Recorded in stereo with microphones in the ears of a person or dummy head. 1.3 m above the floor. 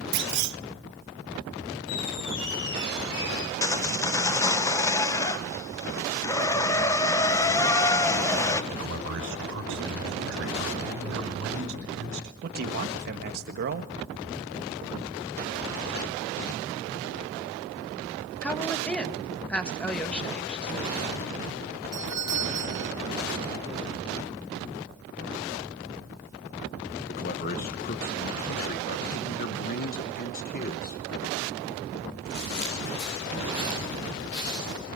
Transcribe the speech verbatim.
What do you want of him? Asked the girl. How will it end? Asked Alyosha. The cleverest crooks in the country are keeping their brains against his.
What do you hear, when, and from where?
0.1 s a clunk: 55° right (ahead or behind), 0.5 m
1.9 s a squeak: 65° left (ahead or behind), 5.5 m
3.6 s sawing: 15° left (ahead or behind), 0.9 m
8.7 s a man speaking: 65° right (ahead or behind), 4.5 m
12.4 s a man speaking: 55° right (ahead or behind), 1.8 m
18.4 s a woman speaking: 5° left (ahead or behind), 1.7 m
21.9 s a doorbell: 20° right (ahead or behind), 2.5 m
27.1 s a man speaking: 45° left (ahead or behind), 1.4 m
32.2 s footsteps: 60° left (ahead or behind), 5.5 m